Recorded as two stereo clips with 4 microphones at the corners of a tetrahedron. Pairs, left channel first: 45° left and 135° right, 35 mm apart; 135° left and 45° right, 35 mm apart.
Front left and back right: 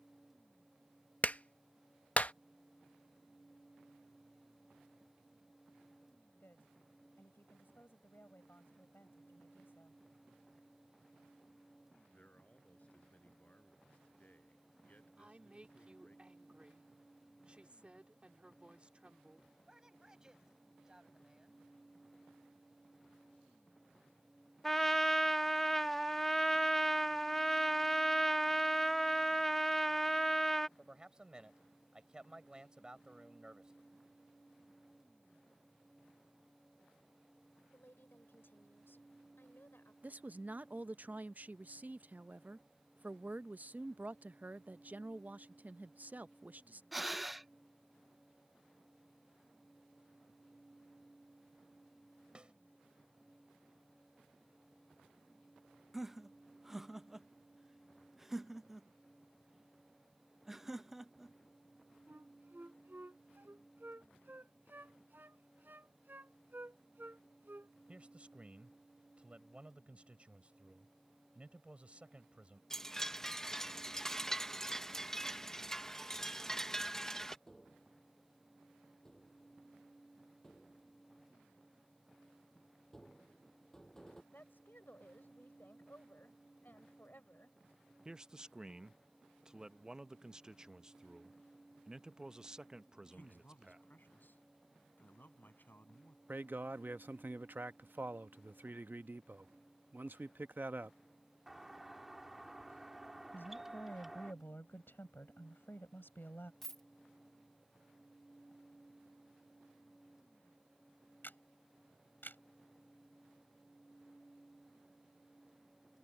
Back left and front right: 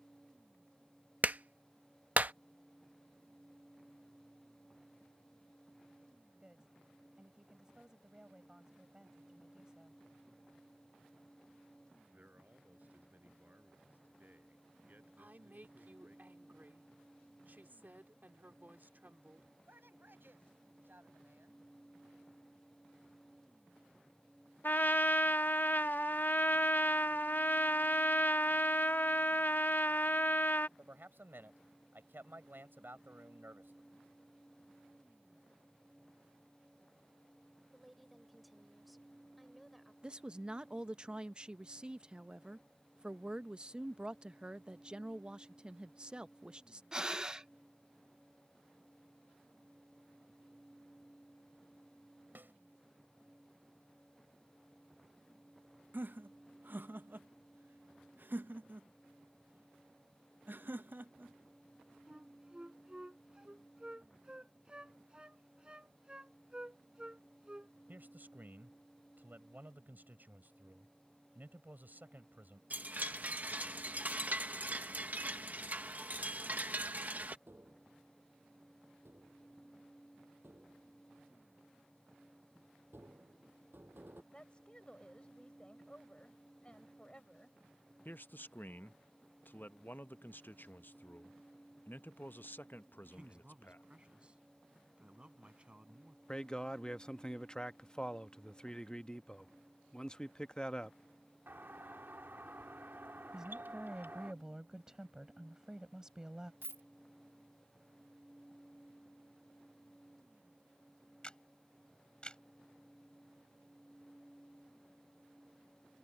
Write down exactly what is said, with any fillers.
Good. And if you can dispose of the railway bonds to advantage, you may do so. There are almost as many borrowers today, yet I make you angry, she said, and her voice trembled. Burning bridges, shouted the man. For perhaps a minute, I kept my glance about the room nervously. The lady then continues, I know that... This was not all the triumph she received, however, for word was soon brought to her that General Washington himself wished to... Pierce the screen to let one of the constituents through and interpose a second prism. That scandal is, we think, over and forever. Pierce the screen to let one of the constituents through and interpose a second prism King's in its path. I love my child more. Pray God we have something of a track to follow to the three-degree depot. Once we pick that up... He's not very agreeable or good-tempered. I'm afraid it must be a lack.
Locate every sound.
1.2 s a clap: 5° right
6.4 s a woman speaking: 25° left
12.1 s a man speaking: 5° right
15.2 s a woman speaking: 80° right
19.7 s a man speaking: 65° right
24.6 s a trumpet: 125° left
30.8 s a man speaking: 70° right
37.7 s a woman speaking: 40° left
40.0 s a woman speaking: 110° right
46.9 s breathing: 60° right
52.4 s a snare drum: 75° right
55.9 s laughter: 55° right
62.1 s a flute: 110° right
67.9 s a man speaking: 80° right
72.7 s a chime: 30° right
77.5 s tapping: 35° right
84.3 s a woman speaking: 70° left
88.0 s a man speaking: 155° left
93.0 s a man speaking: 15° left
96.3 s a man speaking: 160° right
101.5 s a doorbell: 55° right
103.3 s a woman speaking: 25° left
106.6 s a dropped coin: 35° right
111.2 s a camera shutter: 70° left